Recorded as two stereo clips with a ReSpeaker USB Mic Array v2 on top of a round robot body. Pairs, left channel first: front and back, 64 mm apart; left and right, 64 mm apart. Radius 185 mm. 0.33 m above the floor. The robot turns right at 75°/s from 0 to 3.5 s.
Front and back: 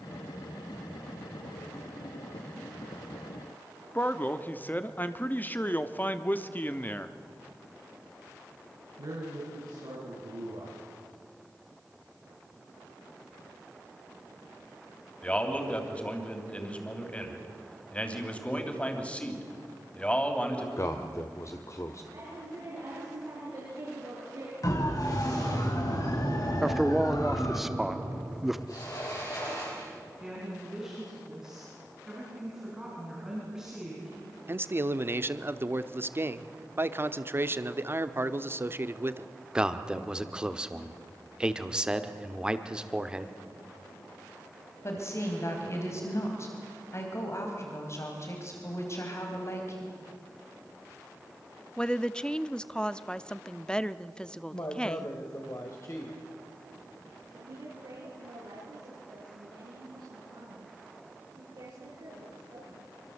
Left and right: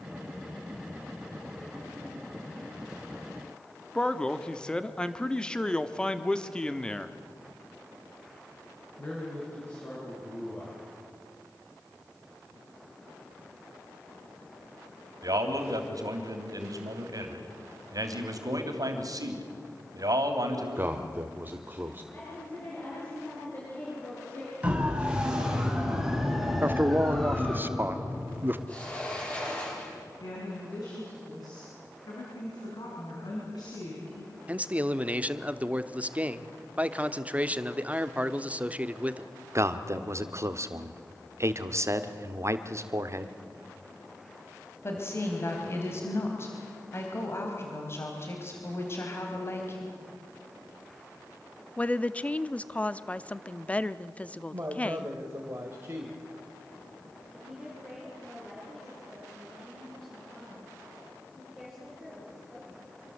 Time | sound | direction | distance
4.0 | a man speaking | 25° left | 1.4 m
9.0 | a man speaking | 155° left | 6 m
15.2 | a man speaking | 70° right | 3.5 m
20.8 | a man speaking | 35° right | 1.5 m
22.1 | a woman speaking | 145° left | 8 m
24.6 | a siren | 20° right | 6 m
26.6 | a man speaking | 95° right | 1.3 m
28.7 | a sliding door | 25° left | 9.5 m
30.2 | a woman speaking | 100° left | 6 m
34.5 | a man speaking | 150° right | 1.2 m
39.5 | a man speaking | 105° right | 1.6 m
44.8 | a woman speaking | 45° left | 3.5 m
51.8 | a woman speaking | 55° left | 1.0 m
54.5 | a woman speaking | 40° right | 2.5 m
57.3 | a woman speaking | straight behind | 7.5 m